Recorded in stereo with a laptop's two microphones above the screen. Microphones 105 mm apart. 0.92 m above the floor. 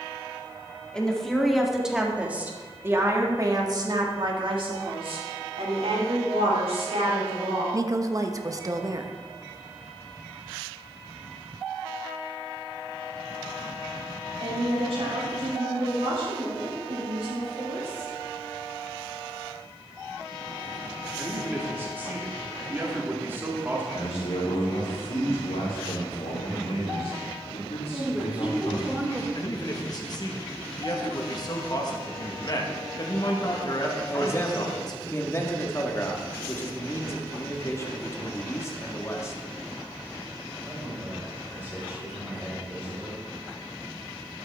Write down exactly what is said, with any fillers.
In the fury of the tempest, the iron bands snapped like icicles, and the angry waters scattered the wall. Nico's lights were still there. Any other child can really watch a movie and using the force? Even if he succeeded, the effort would be so costly. As there were enough food to last them for all the days. Even if he succeeded, the effort would be so costly to him then that he might not direct. For example, he invented the telegraph, which is the means of communication between the East and the West.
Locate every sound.
0.9 s a woman speaking: 10° left (ahead or behind), 2 m; by 7.6 s 80° right, 3.5 m
7.7 s a woman speaking: 35° right (ahead or behind), 1.0 m
14.4 s a woman speaking: 75° right (ahead or behind), 3 m
21.2 s a man speaking: 20° right (ahead or behind), 1.9 m
23.9 s a man speaking: 75° left (ahead or behind), 3.5 m
27.9 s a woman speaking: 10° right (ahead or behind), 1.4 m
29.4 s a man speaking: 40° left (ahead or behind), 1.4 m
34.1 s a man speaking: 25° left (ahead or behind), 1.7 m
40.6 s a man speaking: 15° right (ahead or behind), 3 m